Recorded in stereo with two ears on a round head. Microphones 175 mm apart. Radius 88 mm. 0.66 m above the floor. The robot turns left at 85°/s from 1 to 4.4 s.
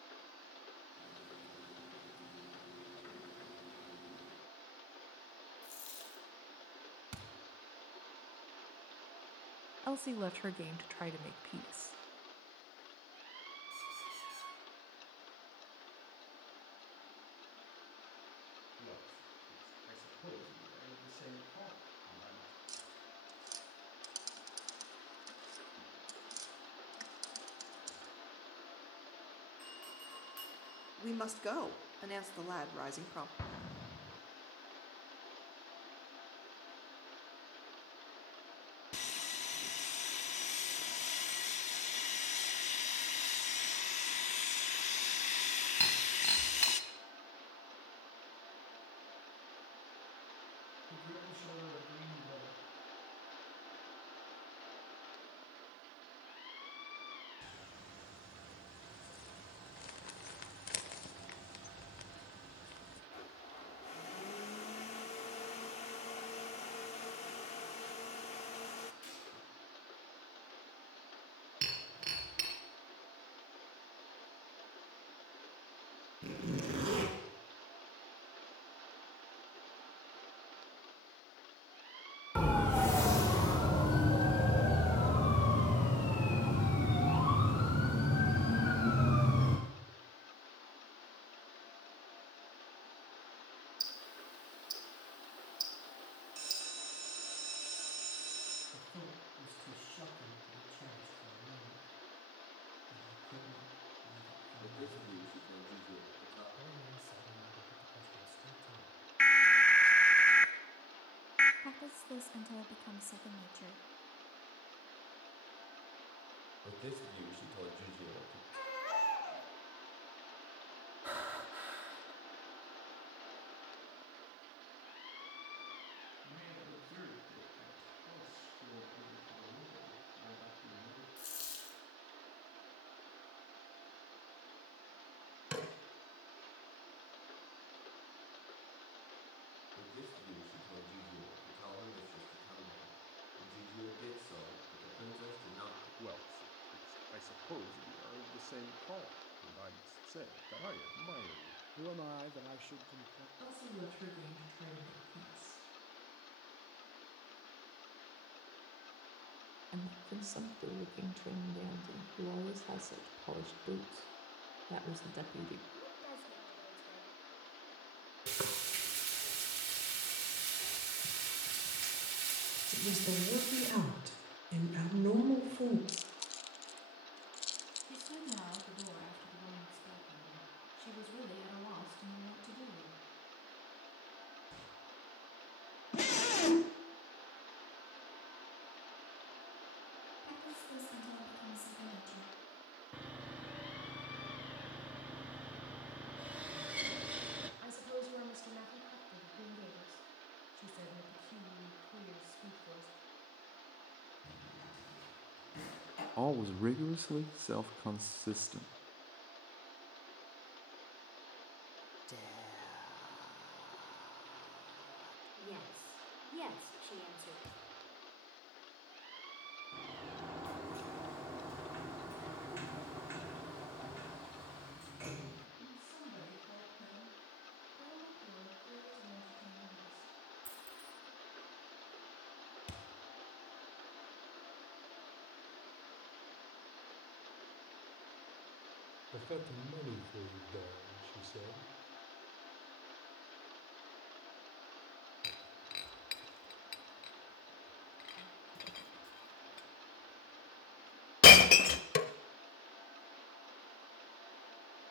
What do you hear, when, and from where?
5.6 s a dropped coin: 60° left (ahead or behind), 3 m
7.1 s a thud: 75° right (ahead or behind), 1.9 m
9.8 s a woman speaking: 10° right (ahead or behind), 0.6 m
13.7 s an alarm clock: 30° right (ahead or behind), 10 m
18.8 s a man speaking: 40° left (ahead or behind), 4 m
22.7 s tapping: 20° right (ahead or behind), 0.9 m
29.6 s a doorbell: centre (ahead or behind), 8 m
31.0 s a woman speaking: centre (ahead or behind), 1.3 m
33.4 s an explosion: 15° left (ahead or behind), 0.5 m
38.9 s sawing: 35° left (ahead or behind), 0.8 m
45.8 s breaking glass: 10° left (ahead or behind), 2.5 m
50.9 s a man speaking: 55° right (ahead or behind), 6 m
57.4 s crumpling: 45° left (ahead or behind), 1.1 m
63.1 s a blender: 30° left (ahead or behind), 1.0 m
69.0 s a gunshot: 40° left (ahead or behind), 8 m
71.6 s breaking glass: 40° right (ahead or behind), 3.5 m
76.2 s a zipper: 25° right (ahead or behind), 4 m
82.3 s a siren: 5° left (ahead or behind), 2.5 m; by 89.6 s 55° left (ahead or behind), 5.5 m
93.8 s ticking: 20° right (ahead or behind), 2.5 m
96.3 s a bell: 40° right (ahead or behind), 6.5 m
98.7 s a man speaking: 10° left (ahead or behind), 5 m
104.6 s a man speaking: 85° left, 10 m
106.5 s a man speaking: 35° right (ahead or behind), 2.5 m
109.2 s an alarm: 5° left (ahead or behind), 0.7 m
111.6 s a woman speaking: 10° left (ahead or behind), 0.9 m
116.7 s a man speaking: 25° right (ahead or behind), 3 m
118.5 s a baby crying: 80° left, 3 m
121.0 s breathing: 10° right (ahead or behind), 1.5 m
126.2 s a man speaking: 45° right (ahead or behind), 4 m
131.2 s a dropped coin: 75° left (ahead or behind), 3.5 m
135.5 s a snare drum: 5° right (ahead or behind), 3 m
139.8 s a man speaking: 80° left, 7 m
146.0 s a man speaking: 15° right (ahead or behind), 1.1 m
151.8 s a man speaking: 30° right (ahead or behind), 0.7 m
153.4 s a woman speaking: 25° right (ahead or behind), 7 m
159.7 s a woman speaking: 30° right (ahead or behind), 1.5 m
165.7 s a woman speaking: 30° left (ahead or behind), 2.5 m
168.3 s frying: 55° right (ahead or behind), 2.5 m
172.7 s a woman speaking: 35° right (ahead or behind), 3 m
175.9 s chewing: 30° left (ahead or behind), 0.7 m
177.9 s a woman speaking: 35° left (ahead or behind), 5.5 m
184.5 s crumpling: 50° right (ahead or behind), 2.5 m
185.9 s a scream: 35° left (ahead or behind), 1.5 m
190.2 s a woman speaking: 80° left, 4 m
192.9 s sawing: 5° right (ahead or behind), 0.9 m
197.6 s a woman speaking: 45° right (ahead or behind), 3.5 m
204.2 s a drawer: 45° left (ahead or behind), 2.5 m
206.2 s a man speaking: 10° right (ahead or behind), 0.6 m
212.1 s whispering: 15° left (ahead or behind), 0.5 m
215.4 s a woman speaking: 10° right (ahead or behind), 2.5 m
217.4 s a thud: 50° right (ahead or behind), 7 m
219.7 s a sliding door: 15° right (ahead or behind), 1.5 m
225.6 s a woman speaking: 45° left (ahead or behind), 5 m
227.8 s a woman speaking: centre (ahead or behind), 5 m
230.4 s a dropped coin: 10° right (ahead or behind), 2.5 m
232.7 s a thud: 30° left (ahead or behind), 2 m
239.1 s a man speaking: 35° right (ahead or behind), 2.0 m
245.2 s breaking glass: 45° left (ahead or behind), 0.9 m
251.9 s a snare drum: 45° left (ahead or behind), 0.8 m